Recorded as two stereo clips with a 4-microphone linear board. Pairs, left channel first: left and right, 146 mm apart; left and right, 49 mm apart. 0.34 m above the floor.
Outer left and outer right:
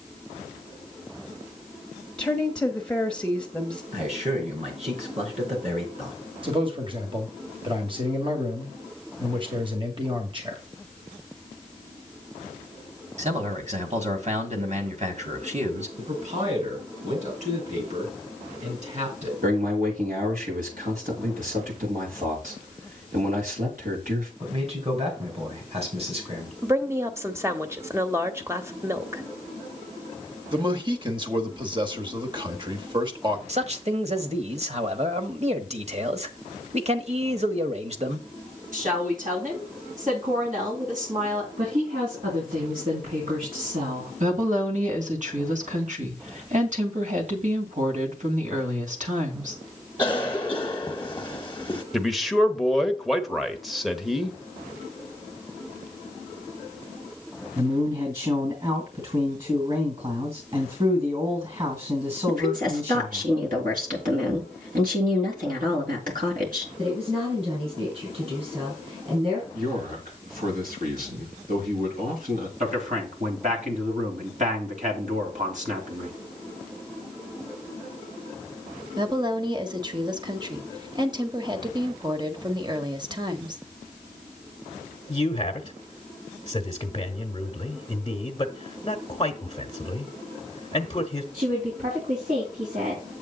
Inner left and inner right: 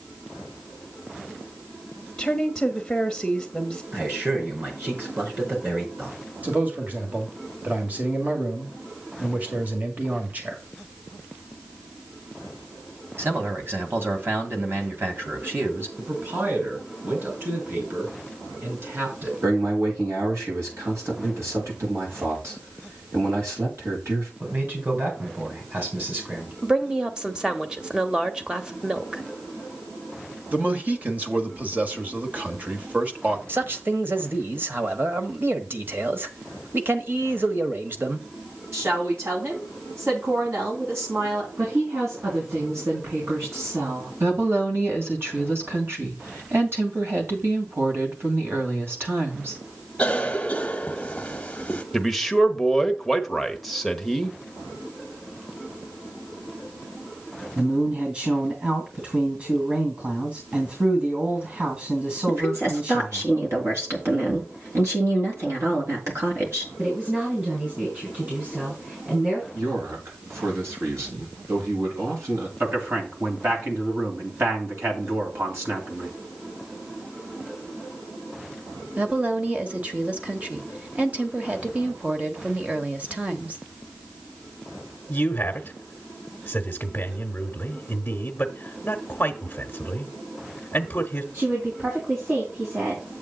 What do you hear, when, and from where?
2.2 s a woman speaking: 5° left (ahead or behind), 1.1 m
3.9 s a man speaking: 55° right (ahead or behind), 5 m
6.4 s a man speaking: 35° right (ahead or behind), 1.8 m
13.2 s a man speaking: 55° right (ahead or behind), 1.9 m
16.0 s a man speaking: 50° right (ahead or behind), 4.5 m
19.4 s a man speaking: 75° right (ahead or behind), 6 m
24.4 s a man speaking: 45° right (ahead or behind), 3.5 m
26.6 s a woman speaking: 20° right (ahead or behind), 1.1 m
30.5 s a man speaking: 35° right (ahead or behind), 1.4 m
33.5 s a man speaking: 50° right (ahead or behind), 1.2 m
38.7 s a woman speaking: 65° right (ahead or behind), 3 m
41.6 s a woman speaking: 75° right (ahead or behind), 4.5 m
44.2 s a woman speaking: 60° right (ahead or behind), 2.5 m
50.0 s a cough: 15° left (ahead or behind), 0.9 m
51.9 s a man speaking: centre (ahead or behind), 1.0 m
57.6 s a man speaking: 35° right (ahead or behind), 2.5 m
62.3 s a woman speaking: 75° right (ahead or behind), 3.5 m
66.8 s a woman speaking: 40° right (ahead or behind), 5 m
69.5 s a man speaking: 75° right (ahead or behind), 4.5 m
72.6 s a man speaking: 60° right (ahead or behind), 3 m
79.0 s a woman speaking: 30° right (ahead or behind), 1.3 m
85.1 s a man speaking: 30° left (ahead or behind), 1.0 m
91.3 s a woman speaking: 65° right (ahead or behind), 3 m